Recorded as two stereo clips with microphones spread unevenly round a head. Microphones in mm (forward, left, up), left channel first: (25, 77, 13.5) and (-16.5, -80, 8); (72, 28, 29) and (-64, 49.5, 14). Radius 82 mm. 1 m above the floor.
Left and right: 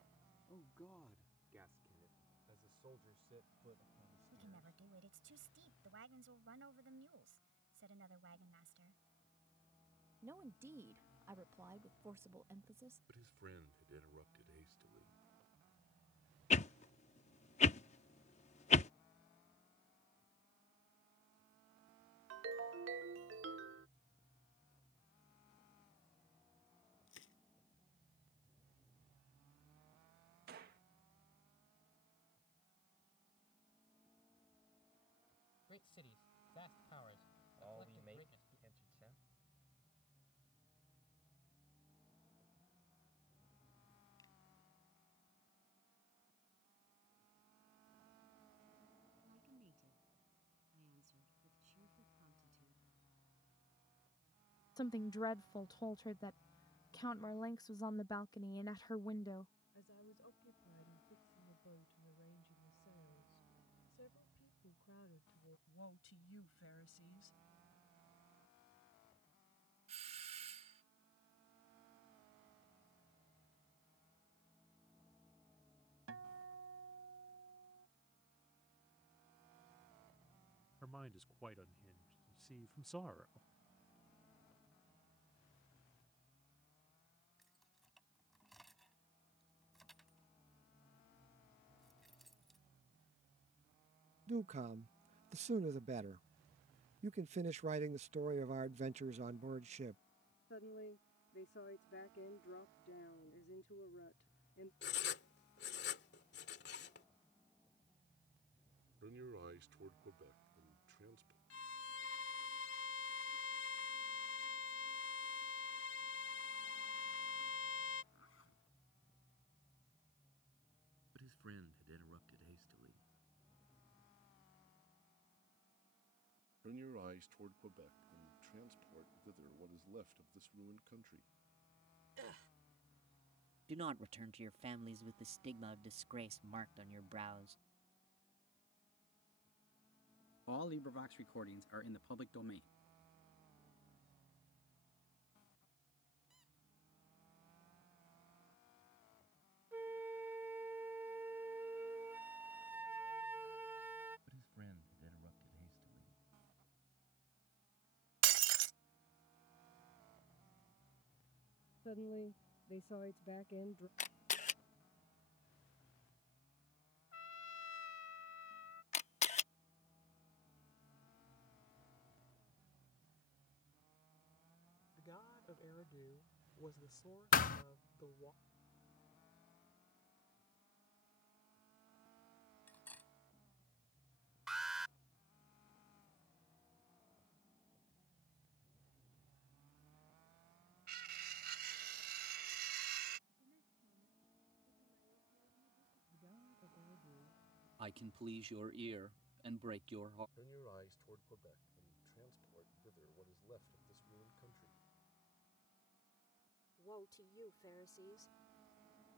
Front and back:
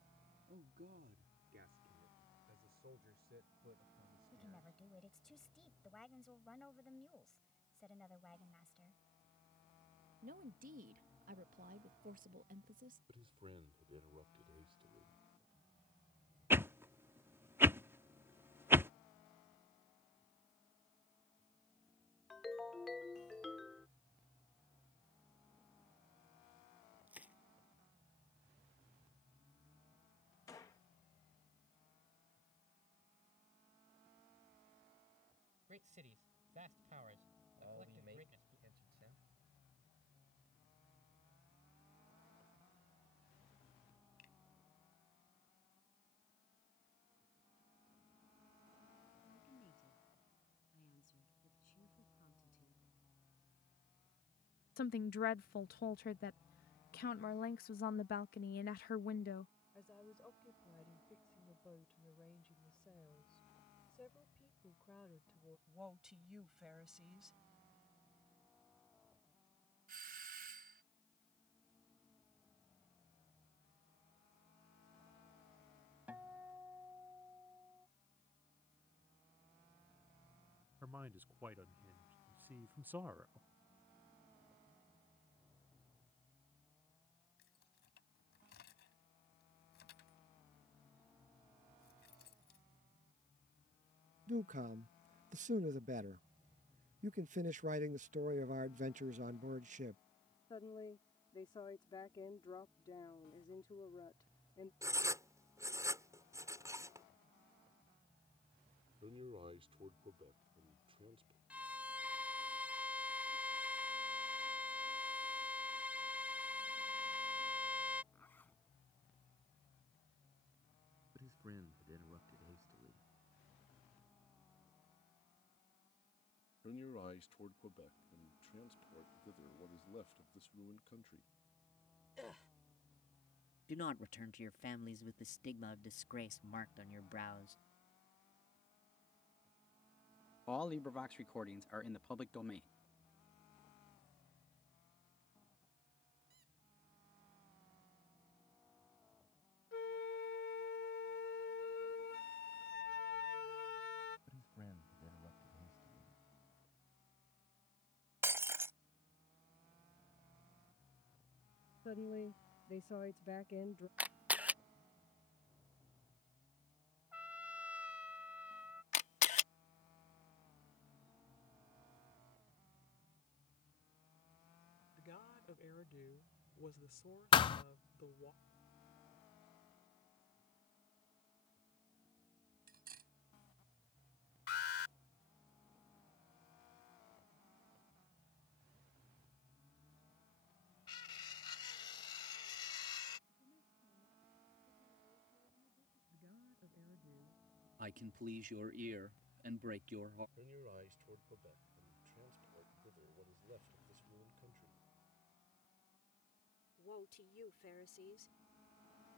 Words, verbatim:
Oh God, gasped Kit, as the soldier set foot upon the stairs. We can never do it. It's too steep. The wagons will run over the mules, said another wagon master. No, indeed, I replied with forcible emphasis. But his friend had interrupted hastily. Great cities, vast powers, a collective greatness, answered Sam. Like a native, I answered with cheerful promptitude. Something dreadful told her that Count Marlanx was on the balcony and at her window. As I was occupied in fixing the boat and arranging the sails, several people crowded toward. Woe to you, Pharisees. Her mind is quite unhinged, you see, from sorrow. Do come. The sooner the better. You can finish writing the story of our adventures on board ship. Suddenly, they saw its back end drop down as into a rut, and... Turn your eyes toward Quebec and transport. But his friend had interrupted hastily. Turn your eyes toward Quebec and transport thither what is left of this ruined country. Ugh. Do not return to your families with the stigma of disgrace marked on your brows. All LibriVox recordings are in the public domain. But his friend had interrupted hastily. Suddenly, they saw its back end drop. The god of Eridu was the source of the water. I can please your ear and break your heart. Turn your eyes toward Quebec and transport thither what is left of this ruined country. Woe to you, Pharisees.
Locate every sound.
0.5 s a man speaking: 140° left; by 5.3 s 150° right
4.3 s a woman speaking: 95° right
10.2 s a woman speaking: straight behind
13.1 s a man speaking: 130° right
16.5 s a whoosh: 95° left
22.3 s a ringtone: 95° right
27.1 s crushing: 90° left
30.5 s a gunshot: 80° right
35.7 s a man speaking: 135° left
37.6 s a man speaking: 170° left
44.2 s a finger snap: 5° left
49.2 s a woman speaking: 55° right
54.8 s a woman speaking: 5° left
59.7 s a woman speaking: 75° left
65.7 s a woman speaking: 85° left
69.9 s a doorbell: 160° right
76.1 s a guitar: 105° right
80.8 s a man speaking: 165° left
87.4 s keys jangling: 15° right
94.3 s a man speaking: 155° right
100.5 s a woman speaking: 50° left
104.8 s writing: 100° left
109.0 s a man speaking: 130° right
111.5 s a violin: 90° left
118.1 s a zipper: 70° left
121.2 s a man speaking: 115° right
126.6 s a man speaking: 65° right
132.2 s a gasp: 100° right
133.7 s a man speaking: 50° right
140.5 s a man speaking: 75° left
146.3 s a squeak: 170° left
149.7 s a flute: 25° right
154.3 s a man speaking: 80° right
158.2 s breaking glass: 110° right
161.8 s a woman speaking: 20° left
164.0 s a camera shutter: 100° left
167.1 s a trumpet: 90° left
168.9 s a camera shutter: 25° left
174.9 s a woman speaking: 10° left
177.3 s a thud: 40° left
182.7 s cutlery clinking: 155° left
184.5 s an alarm: 15° right
190.9 s cutlery clinking: 70° right
193.3 s a woman speaking: 70° right
196.1 s a woman speaking: 170° right
197.8 s a man speaking: 160° right
200.4 s a man speaking: 145° left
206.8 s a woman speaking: 5° left